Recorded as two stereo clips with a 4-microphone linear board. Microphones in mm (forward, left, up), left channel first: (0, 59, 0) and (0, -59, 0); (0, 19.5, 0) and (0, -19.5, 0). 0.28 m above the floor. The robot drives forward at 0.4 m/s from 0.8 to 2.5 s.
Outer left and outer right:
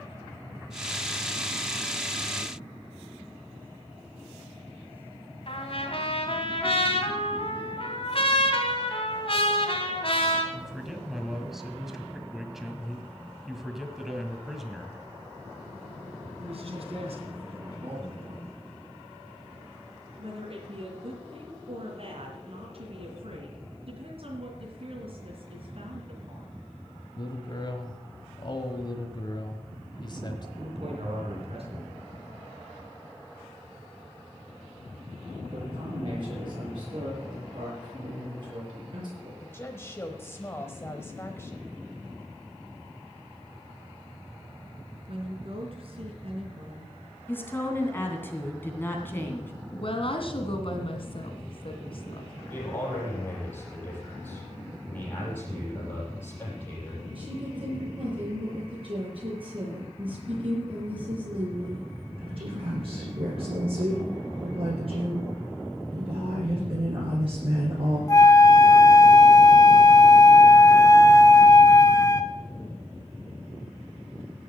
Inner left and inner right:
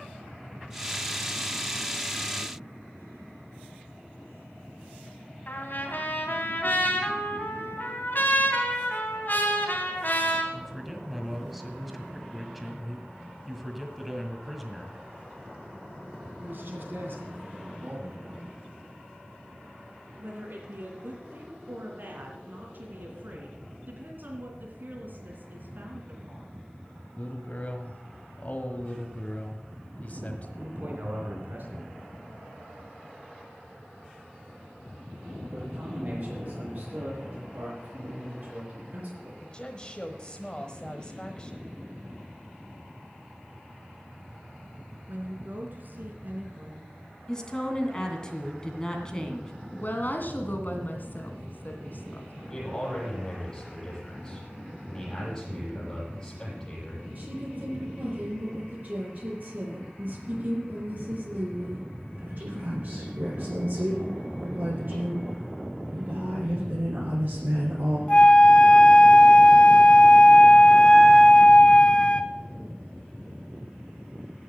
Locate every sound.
5.5 s a trumpet: 50° left (ahead or behind), 2.5 m
10.5 s a man speaking: 5° right (ahead or behind), 1.8 m
16.4 s a man speaking: 60° right (ahead or behind), 3 m
20.2 s a woman speaking: 55° right (ahead or behind), 2.5 m
27.1 s a man speaking: 40° left (ahead or behind), 1.3 m
30.6 s a man speaking: 55° right (ahead or behind), 3.5 m
35.5 s a man speaking: 45° right (ahead or behind), 8 m
39.4 s a woman speaking: 20° left (ahead or behind), 1.0 m
45.1 s a woman speaking: 50° right (ahead or behind), 3 m
47.3 s a woman speaking: 20° left (ahead or behind), 2.5 m
49.7 s a woman speaking: 50° left (ahead or behind), 2 m
52.5 s a man speaking: 20° left (ahead or behind), 7 m
57.1 s a woman speaking: 50° right (ahead or behind), 7.5 m
62.2 s a woman speaking: 50° right (ahead or behind), 9 m
68.1 s a flute: 30° left (ahead or behind), 0.9 m